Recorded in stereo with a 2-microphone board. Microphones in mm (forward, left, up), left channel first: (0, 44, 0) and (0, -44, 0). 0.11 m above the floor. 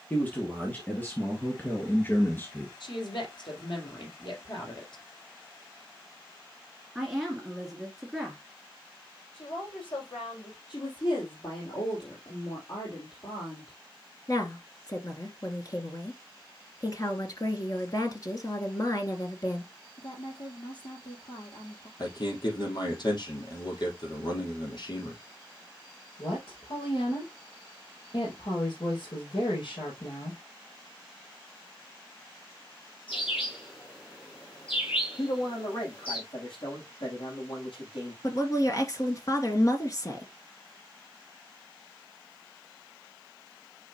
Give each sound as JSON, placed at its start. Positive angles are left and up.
{"t": 0.1, "sound": "a man speaking", "side_deg": 20, "distance_m": 3.0}
{"t": 2.8, "sound": "a woman speaking", "side_deg": 60, "distance_m": 3.5}
{"t": 7.0, "sound": "a woman speaking", "side_deg": -5, "distance_m": 1.9}
{"t": 9.3, "sound": "a woman speaking", "side_deg": 80, "distance_m": 7.0}
{"t": 10.7, "sound": "a woman speaking", "side_deg": 65, "distance_m": 3.5}
{"t": 14.3, "sound": "a woman speaking", "side_deg": 40, "distance_m": 1.5}
{"t": 20.0, "sound": "a woman speaking", "side_deg": 60, "distance_m": 4.5}
{"t": 22.0, "sound": "a man speaking", "side_deg": 55, "distance_m": 4.0}
{"t": 26.2, "sound": "a woman speaking", "side_deg": 65, "distance_m": 5.0}
{"t": 33.1, "sound": "a bird", "side_deg": 80, "distance_m": 5.0}
{"t": 35.2, "sound": "a man speaking", "side_deg": 75, "distance_m": 6.5}
{"t": 38.2, "sound": "a woman speaking", "side_deg": 40, "distance_m": 1.6}